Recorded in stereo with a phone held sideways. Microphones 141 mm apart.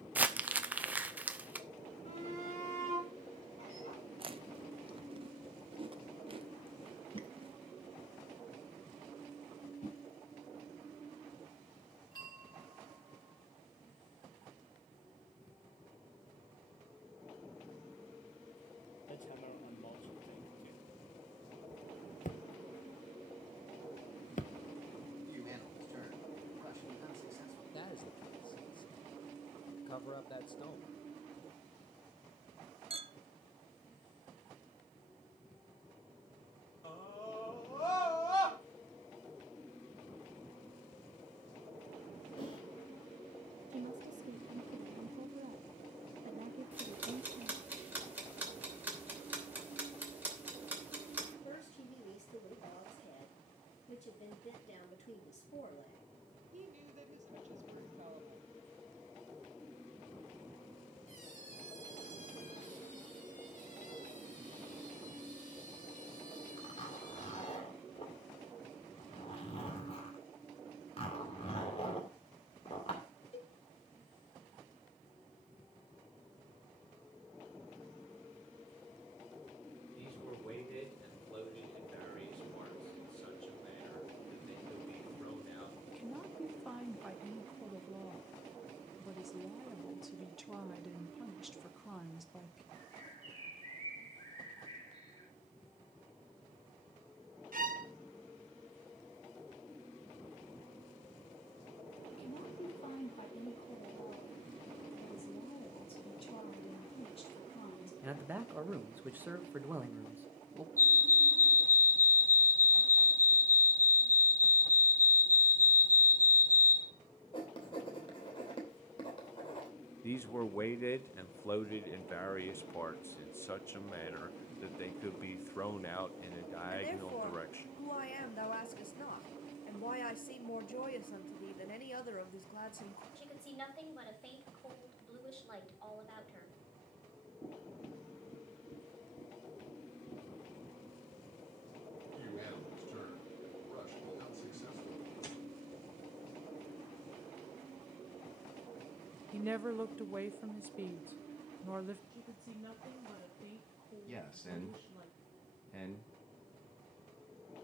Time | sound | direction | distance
0.1 | crumpling | 10° right (ahead or behind) | 0.7 m
2.0 | a shout | 50° left (ahead or behind) | 4.5 m
4.2 | chewing | 40° right (ahead or behind) | 0.7 m
7.1 | a whoosh | 60° left (ahead or behind) | 2.5 m
12.1 | a bell | 30° left (ahead or behind) | 5 m
19.1 | hammering | 65° left (ahead or behind) | 0.8 m
25.3 | a man speaking | 20° right (ahead or behind) | 3.5 m
27.7 | a man speaking | 35° left (ahead or behind) | 0.7 m
32.9 | a clink | 45° right (ahead or behind) | 0.7 m
36.8 | a scream | 30° left (ahead or behind) | 6.5 m
42.4 | a whoosh | 35° left (ahead or behind) | 3.5 m
43.7 | a woman speaking | 60° right (ahead or behind) | 0.5 m
46.7 | ticking | 15° right (ahead or behind) | 3 m
51.4 | a woman speaking | 55° left (ahead or behind) | 4 m
56.5 | a woman speaking | 60° right (ahead or behind) | 1.5 m
61.1 | a squeak | 60° left (ahead or behind) | 3.5 m
66.6 | a zipper | 45° left (ahead or behind) | 2.5 m
73.3 | a cowbell | 45° left (ahead or behind) | 1.2 m
80.0 | a man speaking | 10° left (ahead or behind) | 4.5 m
85.9 | a woman speaking | centre (ahead or behind) | 1.3 m
92.7 | a bird | 30° left (ahead or behind) | 5 m
97.5 | a violin | 80° right | 0.9 m
102.1 | a woman speaking | 45° left (ahead or behind) | 3.5 m
108.0 | a man speaking | 15° right (ahead or behind) | 1.2 m
110.8 | a fire alarm | 20° left (ahead or behind) | 2.0 m
117.3 | writing | 40° left (ahead or behind) | 3 m
120.0 | a man speaking | 20° left (ahead or behind) | 0.6 m
126.7 | a woman speaking | 80° left | 0.9 m
133.2 | a woman speaking | 5° left (ahead or behind) | 4.5 m
137.4 | tapping | 25° left (ahead or behind) | 2.5 m
142.2 | a man speaking | 20° left (ahead or behind) | 5.5 m
145.2 | tearing paper | 25° left (ahead or behind) | 3 m
149.3 | a woman speaking | 15° right (ahead or behind) | 0.7 m
152.1 | a woman speaking | 30° right (ahead or behind) | 1.9 m
154.1 | a man speaking | 10° left (ahead or behind) | 1.7 m